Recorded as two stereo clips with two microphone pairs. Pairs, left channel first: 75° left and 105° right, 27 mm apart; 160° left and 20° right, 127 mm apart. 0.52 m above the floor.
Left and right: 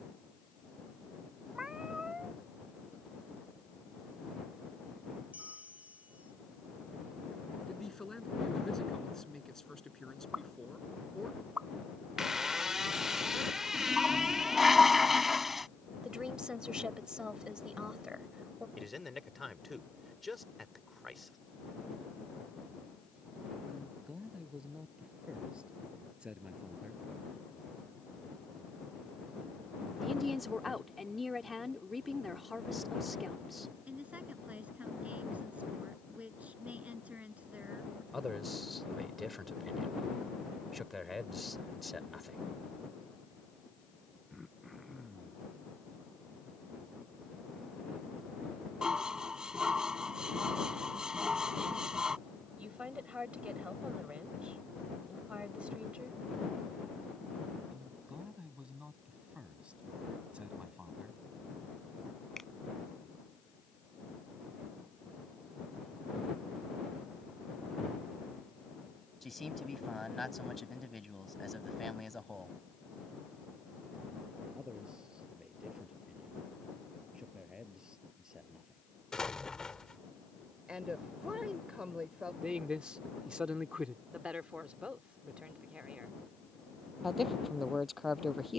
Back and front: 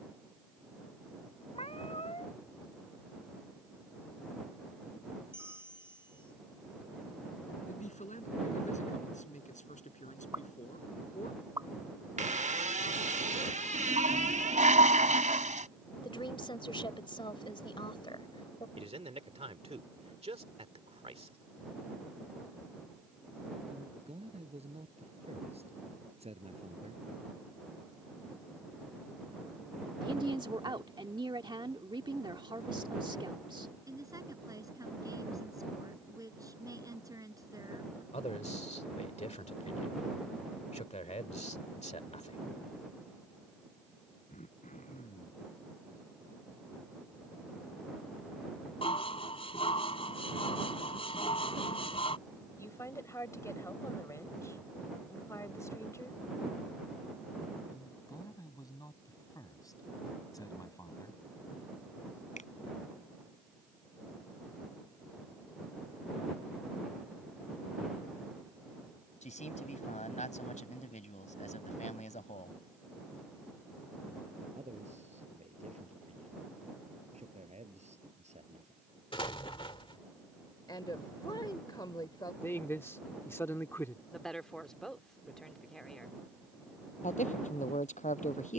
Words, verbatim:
Did the philanthropic Visigoths make its first appearance before or? The dream censorship itself is the author. It is in the nick of time, too. Just at the crisis. God, I was not first, said my father. The Indians were out and near at hand, reaping their harvest of scalps. In the second place come games and sport, which may enter into their... Others, of a different opinion, shook their heads and said nothing. You find it hard to get help on the ranch? Inquired the stranger. God, I was not the first, said my father. She seemed to be fond not so much of individuals as of the family as a whole. Others, they different, shook their heads and said nothing. And a fine comely fellow. Saying this, he suddenly quitted. The better for us both, returned the carrier. How different from the words carved over here.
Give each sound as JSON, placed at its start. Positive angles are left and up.
{"t": 1.6, "sound": "a cat meowing", "azimuth_deg": -160}
{"t": 5.3, "sound": "a bell", "azimuth_deg": -90}
{"t": 7.7, "sound": "a man speaking", "azimuth_deg": 150}
{"t": 10.3, "sound": "a pop", "azimuth_deg": -80}
{"t": 12.2, "sound": "a squeak", "azimuth_deg": -30}
{"t": 13.7, "sound": "a toilet flushing", "azimuth_deg": -20}
{"t": 16.0, "sound": "a woman speaking", "azimuth_deg": -155}
{"t": 18.8, "sound": "a man speaking", "azimuth_deg": -15}
{"t": 23.7, "sound": "a man speaking", "azimuth_deg": -55}
{"t": 30.0, "sound": "a woman speaking", "azimuth_deg": -15}
{"t": 33.9, "sound": "a woman speaking", "azimuth_deg": -80}
{"t": 38.1, "sound": "a man speaking", "azimuth_deg": 165}
{"t": 44.3, "sound": "throat clearing", "azimuth_deg": 165}
{"t": 48.8, "sound": "dishes clattering", "azimuth_deg": -160}
{"t": 52.6, "sound": "a woman speaking", "azimuth_deg": -135}
{"t": 57.7, "sound": "a man speaking", "azimuth_deg": -140}
{"t": 62.4, "sound": "a finger snap", "azimuth_deg": 155}
{"t": 69.2, "sound": "a man speaking", "azimuth_deg": 160}
{"t": 74.5, "sound": "a man speaking", "azimuth_deg": -45}
{"t": 79.1, "sound": "an explosion", "azimuth_deg": 130}
{"t": 80.7, "sound": "a woman speaking", "azimuth_deg": -150}
{"t": 82.4, "sound": "a man speaking", "azimuth_deg": -135}
{"t": 84.1, "sound": "a woman speaking", "azimuth_deg": -115}
{"t": 87.0, "sound": "a man speaking", "azimuth_deg": 175}